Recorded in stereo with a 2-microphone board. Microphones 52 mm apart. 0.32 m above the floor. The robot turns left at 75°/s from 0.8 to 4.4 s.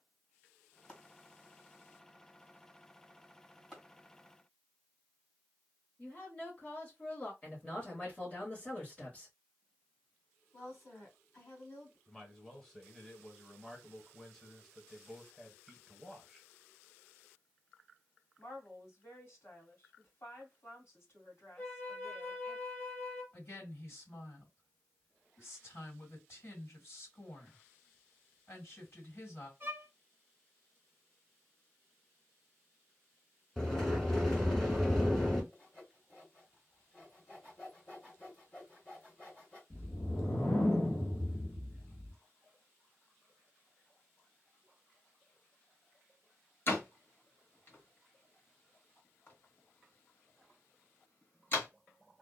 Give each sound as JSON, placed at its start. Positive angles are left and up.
{"t": 0.9, "sound": "chopping", "side_deg": 20, "distance_m": 1.8}
{"t": 6.0, "sound": "a woman speaking", "side_deg": 25, "distance_m": 1.1}
{"t": 7.4, "sound": "a man speaking", "side_deg": 25, "distance_m": 1.0}
{"t": 10.5, "sound": "a woman speaking", "side_deg": 55, "distance_m": 1.7}
{"t": 12.1, "sound": "a man speaking", "side_deg": 5, "distance_m": 1.0}
{"t": 18.4, "sound": "a woman speaking", "side_deg": 60, "distance_m": 1.7}
{"t": 21.6, "sound": "a flute", "side_deg": 30, "distance_m": 1.1}
{"t": 23.3, "sound": "a woman speaking", "side_deg": 55, "distance_m": 2.0}
{"t": 29.6, "sound": "a violin", "side_deg": -35, "distance_m": 1.0}
{"t": 33.6, "sound": "a sliding door", "side_deg": 10, "distance_m": 1.0}
{"t": 35.5, "sound": "sawing", "side_deg": 20, "distance_m": 1.7}
{"t": 39.7, "sound": "a whoosh", "side_deg": 70, "distance_m": 1.5}
{"t": 46.7, "sound": "a door slam", "side_deg": 45, "distance_m": 1.0}